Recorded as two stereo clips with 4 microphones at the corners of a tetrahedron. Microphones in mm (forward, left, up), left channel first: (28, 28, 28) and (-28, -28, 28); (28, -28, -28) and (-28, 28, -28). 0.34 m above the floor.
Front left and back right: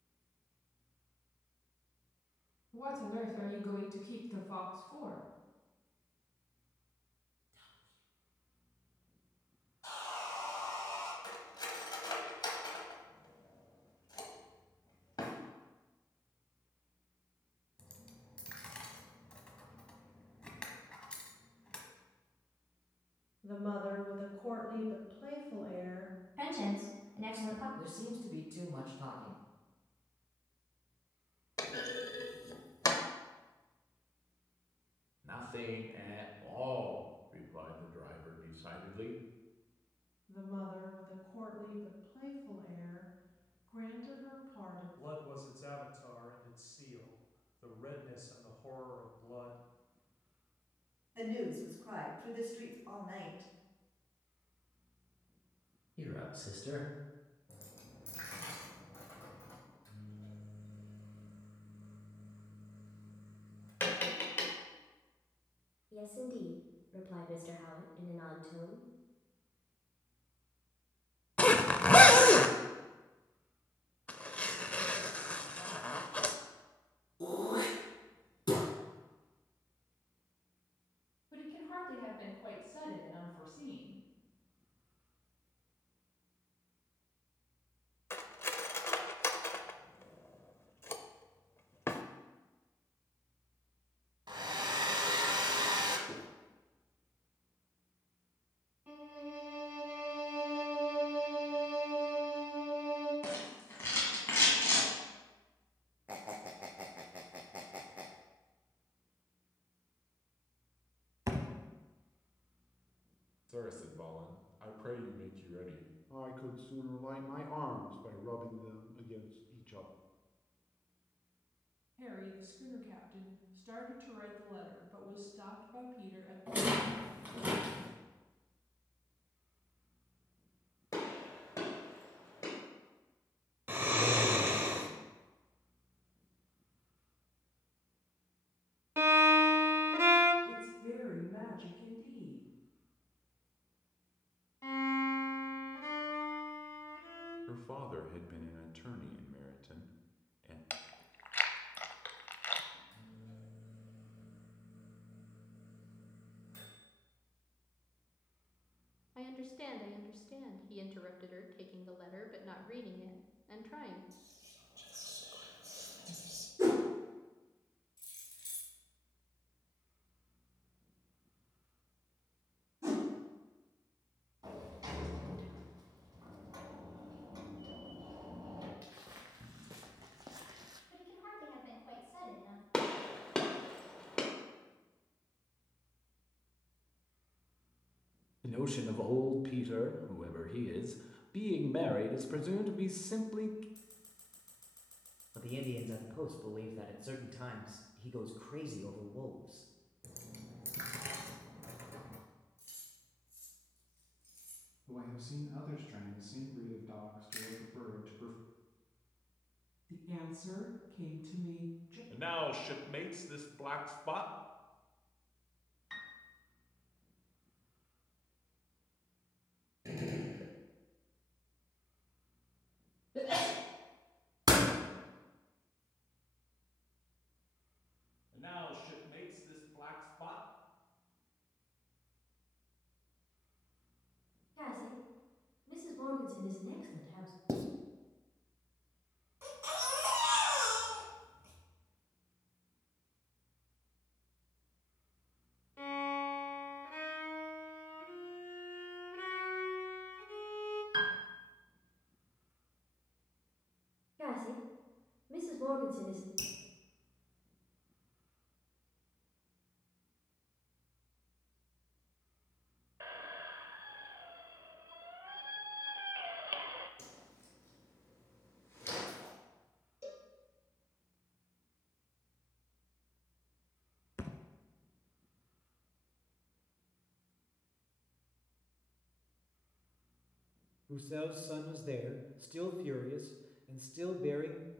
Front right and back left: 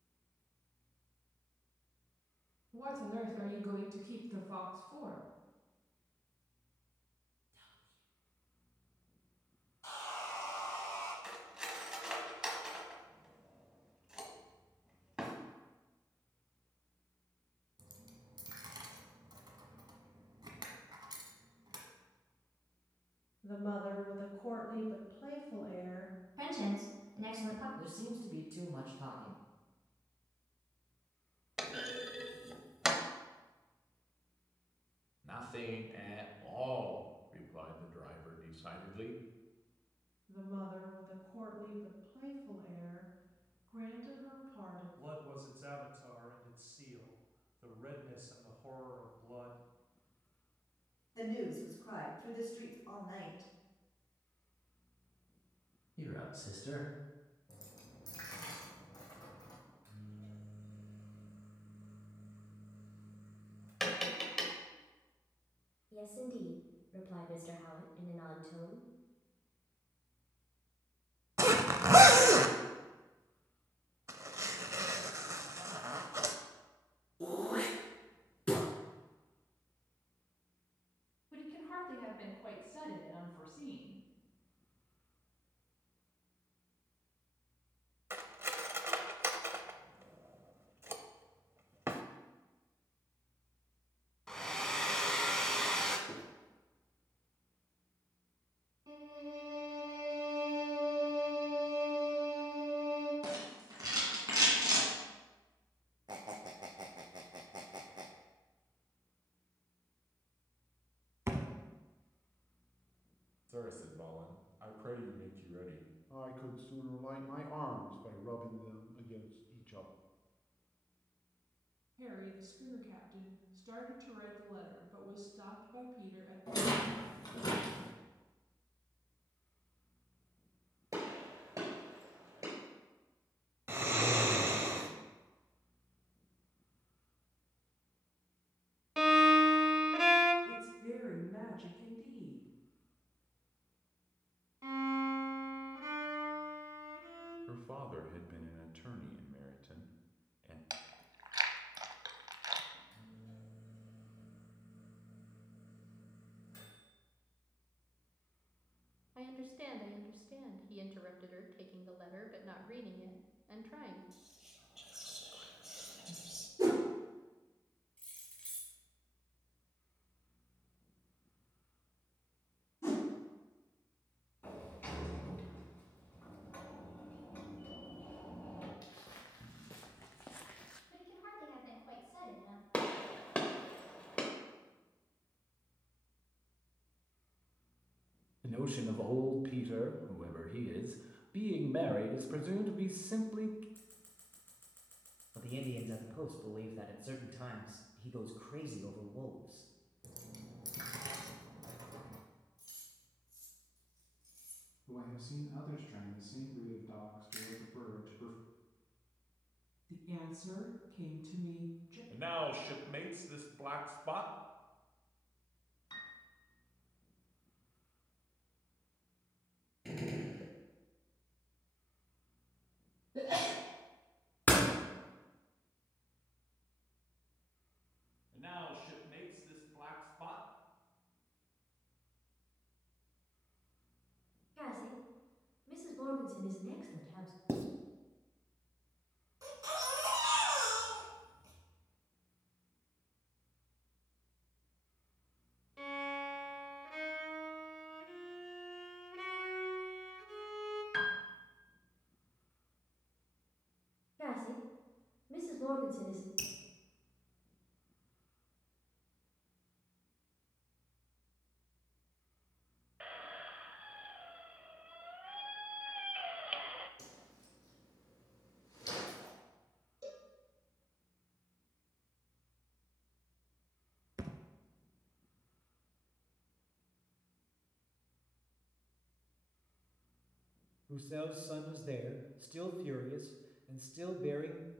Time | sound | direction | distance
2.7 | a woman speaking | 90° left | 3 m
7.5 | whispering | straight behind | 2 m
9.8 | sawing | straight ahead | 2 m
11.2 | cutlery clinking | 55° left | 1.4 m
17.8 | a dropped coin | 120° left | 1.2 m
23.4 | a woman speaking | 25° right | 1.6 m
26.4 | a woman speaking | 160° left | 3.5 m
27.8 | a man speaking | 175° left | 1.7 m
31.6 | a clunk | 55° left | 0.8 m
35.2 | a man speaking | 145° right | 1.5 m
40.3 | a woman speaking | 90° left | 3.5 m
45.0 | a man speaking | 80° left | 1.2 m
51.1 | a woman speaking | 75° right | 3.5 m
56.0 | a man speaking | 20° right | 1.7 m
57.5 | a dropped coin | 15° right | 3 m
59.7 | a microwave | 85° left | 3 m
63.8 | tapping | 35° left | 1.6 m
65.9 | a woman speaking | 5° right | 1.1 m
71.4 | a zipper | 110° left | 0.5 m
77.2 | throat clearing | 30° left | 2 m
81.3 | a woman speaking | 15° left | 2 m
88.1 | cutlery clinking | 90° left | 0.6 m
94.3 | a hair dryer | 130° right | 0.9 m
96.1 | writing | 15° right | 3 m
98.9 | a violin | 160° left | 2 m
103.2 | a rattle | 100° left | 2.5 m
106.1 | a squeak | 155° left | 1.2 m
111.3 | a thud | 175° right | 0.9 m
113.5 | a man speaking | 155° left | 1.5 m
116.1 | a man speaking | 5° right | 0.9 m
122.0 | a woman speaking | 165° left | 2 m
126.5 | a rattle | 70° right | 2 m
130.9 | a gunshot | 90° left | 4 m
133.7 | snoring | 175° left | 0.9 m
139.0 | a violin | 145° right | 0.6 m
140.4 | a woman speaking | 45° left | 2 m
144.6 | a violin | 90° left | 1.0 m
147.5 | a man speaking | 110° left | 0.9 m
150.7 | chewing | 105° left | 0.5 m
152.7 | a microwave | 5° right | 3 m
159.2 | a woman speaking | 105° left | 1.0 m
164.1 | whispering | 145° right | 1.4 m
166.6 | a whoosh | 170° left | 2.5 m
168.0 | keys jangling | 25° left | 1.8 m
172.8 | a whoosh | 90° right | 2 m
174.4 | a sliding door | 110° right | 1.7 m
178.8 | footsteps | 80° right | 1.7 m
180.9 | a woman speaking | 10° right | 3.5 m
182.7 | a gunshot | 15° right | 1.0 m
188.4 | a man speaking | 115° left | 0.9 m
193.8 | scissors | 15° left | 2.5 m
195.3 | a man speaking | 170° left | 0.9 m
200.0 | a dropped coin | 170° left | 1.1 m
202.6 | keys jangling | 15° right | 4 m
204.9 | a man speaking | 65° right | 2 m
207.3 | chewing | 95° left | 1.1 m
209.9 | a woman speaking | 175° left | 3 m
212.1 | a man speaking | 115° left | 1.0 m
215.9 | a piano | 45° right | 1.3 m
219.8 | a gunshot | 135° right | 1.9 m
223.2 | a sneeze | 125° left | 2 m
224.5 | a door slam | 110° right | 1.9 m
228.3 | a man speaking | 70° left | 2.0 m
234.6 | a woman speaking | 40° left | 3 m
237.5 | writing | 175° right | 0.9 m
239.4 | a baby crying | 170° left | 2.0 m
245.8 | a violin | 45° left | 0.9 m
250.9 | a piano | 140° right | 1.0 m
254.2 | a woman speaking | 85° right | 1.2 m
256.4 | dripping | 115° right | 1.4 m
263.0 | a squeak | 160° right | 0.5 m
267.0 | a whoosh | 15° right | 4 m
270.0 | a cowbell | 170° left | 2 m
274.2 | a thud | 95° left | 0.6 m
280.9 | a man speaking | straight behind | 0.9 m